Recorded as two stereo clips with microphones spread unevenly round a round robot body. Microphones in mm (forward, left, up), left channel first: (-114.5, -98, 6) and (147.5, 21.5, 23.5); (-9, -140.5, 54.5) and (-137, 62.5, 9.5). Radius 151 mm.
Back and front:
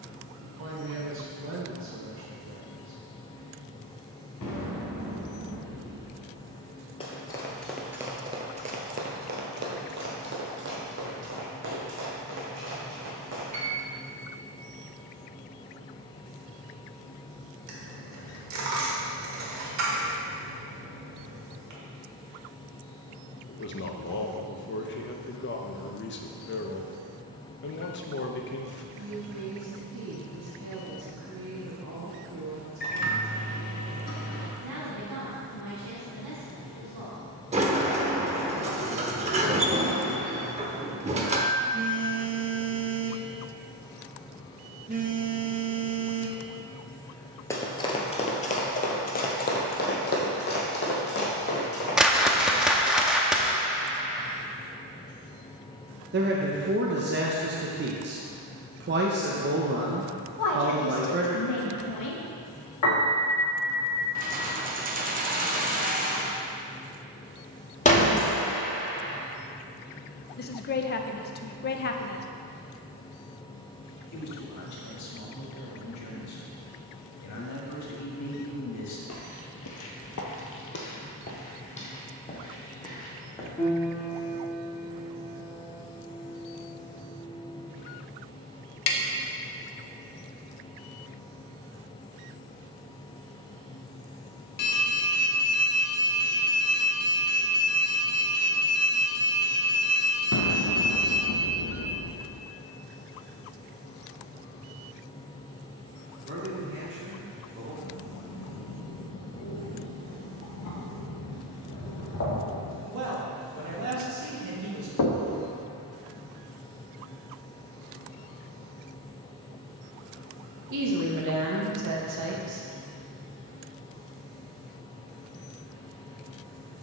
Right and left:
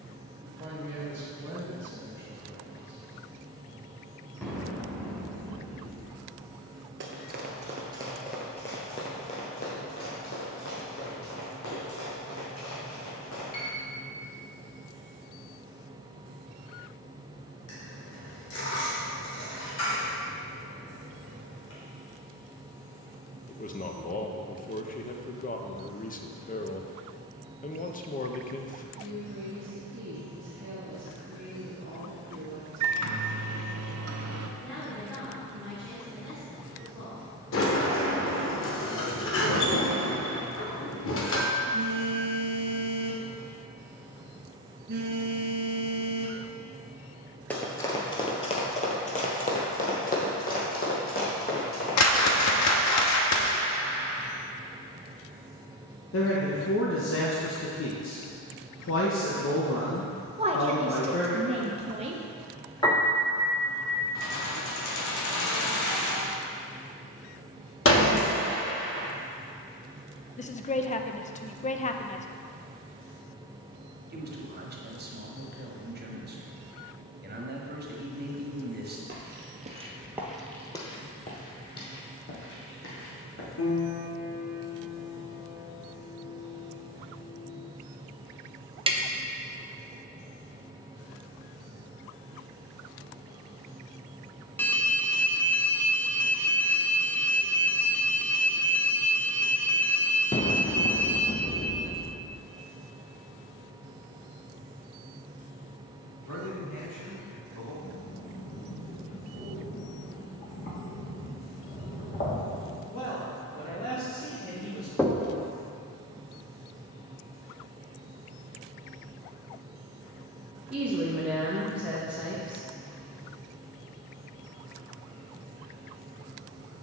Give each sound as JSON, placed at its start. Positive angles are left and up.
{"t": 0.4, "sound": "a man speaking", "azimuth_deg": 55, "distance_m": 1.1}
{"t": 4.4, "sound": "an explosion", "azimuth_deg": -140, "distance_m": 2.0}
{"t": 7.0, "sound": "running footsteps", "azimuth_deg": 140, "distance_m": 1.1}
{"t": 13.5, "sound": "a piano", "azimuth_deg": -40, "distance_m": 1.8}
{"t": 17.7, "sound": "a dropped coin", "azimuth_deg": -5, "distance_m": 1.6}
{"t": 23.5, "sound": "a man speaking", "azimuth_deg": -115, "distance_m": 0.8}
{"t": 28.9, "sound": "a woman speaking", "azimuth_deg": 75, "distance_m": 1.3}
{"t": 32.8, "sound": "a microwave", "azimuth_deg": 140, "distance_m": 0.8}
{"t": 34.6, "sound": "a woman speaking", "azimuth_deg": 20, "distance_m": 2.5}
{"t": 37.5, "sound": "a sliding door", "azimuth_deg": -40, "distance_m": 0.9}
{"t": 41.7, "sound": "a phone buzzing", "azimuth_deg": 65, "distance_m": 0.6}
{"t": 47.5, "sound": "running footsteps", "azimuth_deg": -85, "distance_m": 0.9}
{"t": 52.0, "sound": "a whoosh", "azimuth_deg": -60, "distance_m": 0.7}
{"t": 56.1, "sound": "a man speaking", "azimuth_deg": -20, "distance_m": 0.8}
{"t": 60.4, "sound": "a woman speaking", "azimuth_deg": -175, "distance_m": 0.8}
{"t": 62.8, "sound": "a piano", "azimuth_deg": -130, "distance_m": 1.8}
{"t": 64.2, "sound": "keys jangling", "azimuth_deg": -40, "distance_m": 1.1}
{"t": 67.8, "sound": "a door slam", "azimuth_deg": -90, "distance_m": 1.6}
{"t": 70.4, "sound": "a woman speaking", "azimuth_deg": -120, "distance_m": 0.6}
{"t": 74.1, "sound": "a man speaking", "azimuth_deg": 170, "distance_m": 1.5}
{"t": 79.1, "sound": "footsteps", "azimuth_deg": 165, "distance_m": 1.5}
{"t": 83.6, "sound": "a piano", "azimuth_deg": -80, "distance_m": 1.6}
{"t": 88.9, "sound": "tapping", "azimuth_deg": -165, "distance_m": 0.8}
{"t": 94.6, "sound": "an alarm", "azimuth_deg": -150, "distance_m": 0.8}
{"t": 100.3, "sound": "an explosion", "azimuth_deg": -130, "distance_m": 0.5}
{"t": 106.2, "sound": "a man speaking", "azimuth_deg": -30, "distance_m": 2.0}
{"t": 107.8, "sound": "breathing", "azimuth_deg": -115, "distance_m": 1.9}
{"t": 112.9, "sound": "a man speaking", "azimuth_deg": 5, "distance_m": 2.0}
{"t": 115.0, "sound": "knocking", "azimuth_deg": -140, "distance_m": 1.1}
{"t": 120.7, "sound": "a woman speaking", "azimuth_deg": 45, "distance_m": 1.3}